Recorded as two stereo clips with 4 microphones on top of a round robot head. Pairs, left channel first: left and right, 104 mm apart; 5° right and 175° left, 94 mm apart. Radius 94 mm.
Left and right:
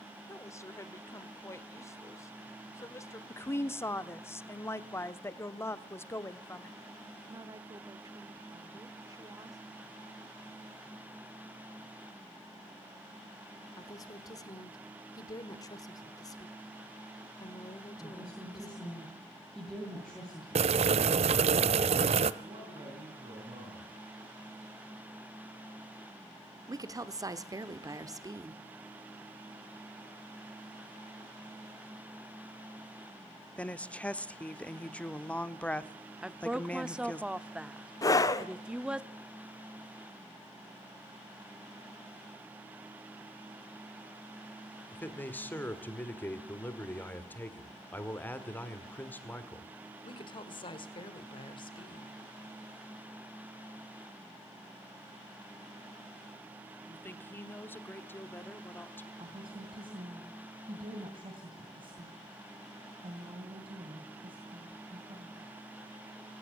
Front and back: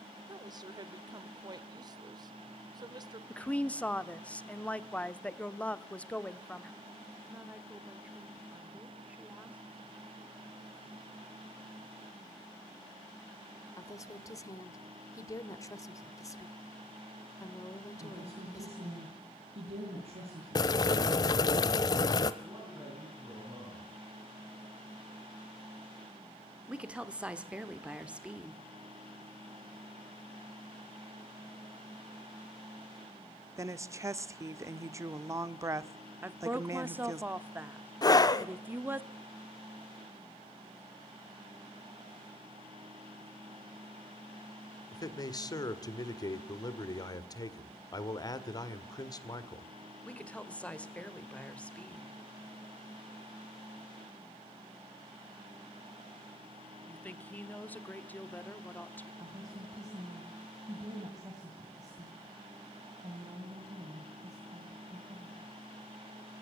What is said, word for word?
Palliser had become quite useless, so Mister The queen saw this, and likewise that your love was going from it. Might I go by Tony Thunder? She asked. Athos waved his hand. He dared not trust himself to speak. And the lawyer went away from his hand. He dared not trust himself. We could tell the size fairly by our speed. Then his chest heaved and he drew a long breath. I've like broke a man myself who feels off that. But if you was If it may serve to mitigate the liberty I have taken, I will add that I am Prince Michael. We could tell the size fairly by our speed. You think he knows a great deal better what ought to be?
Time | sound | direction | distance
0.3 | a woman speaking | 145° left | 1.3 m
3.3 | a woman speaking | 60° left | 1.0 m
7.3 | a woman speaking | 115° right | 1.2 m
13.8 | a woman speaking | 45° left | 1.5 m
18.0 | a woman speaking | 175° right | 8 m
20.6 | boiling | 60° right | 0.6 m
22.4 | a man speaking | 120° right | 6 m
26.7 | a woman speaking | 115° right | 1.1 m
33.6 | a woman speaking | 160° left | 0.9 m
36.2 | a woman speaking | 160° right | 0.9 m
38.0 | a scream | 35° left | 1.3 m
44.9 | a man speaking | 25° left | 1.8 m
50.0 | a woman speaking | 70° left | 2 m
56.9 | a woman speaking | 50° left | 1.1 m
59.2 | a woman speaking | 125° right | 3 m